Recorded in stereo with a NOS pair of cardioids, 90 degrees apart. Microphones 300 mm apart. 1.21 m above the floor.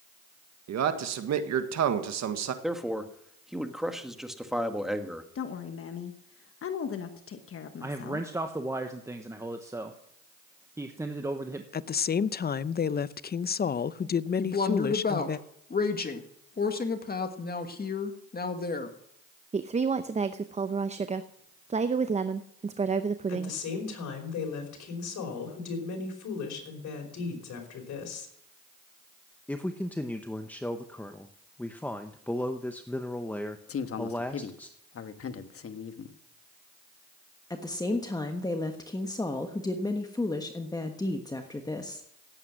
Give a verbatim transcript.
You ought to submit your tongue to some suck. Therefore, he would crush his justifiable anger. Don't worry, Mammy. I'm old enough to take care of myself. I have wrenched off the wires and things, and I hold it so. He extended it over the hip. At the same time, they left King Saul, who did many foolish things. He blundered about, raging, forcing a path now here, now there. Beat three whites of eggs with pulverized sugar, flavor with lemon, and spread over the pudding. At the same time, they left King Saul, who did many foolish and bad deeds after this. If we continue to unshell the kernel, we find, below this mineral layer, seems almost a pity. I repented the same evening. At the same time, they left King Saul, who did many foolish and bad deeds after this.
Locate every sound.
0.7 s a man speaking: 65° right, 1.8 m
2.6 s a man speaking: straight ahead, 1.7 m
5.3 s a woman speaking: 45° left, 1.3 m
7.8 s a man speaking: 10° right, 1.1 m
11.7 s a woman speaking: 30° left, 0.7 m
14.4 s a woman speaking: 30° left, 2 m
19.5 s a woman speaking: 25° right, 0.7 m
23.3 s a woman speaking: 70° left, 5 m
29.5 s a man speaking: 5° left, 0.8 m
33.7 s a man speaking: 50° left, 1.5 m
37.5 s a woman speaking: 10° left, 1.3 m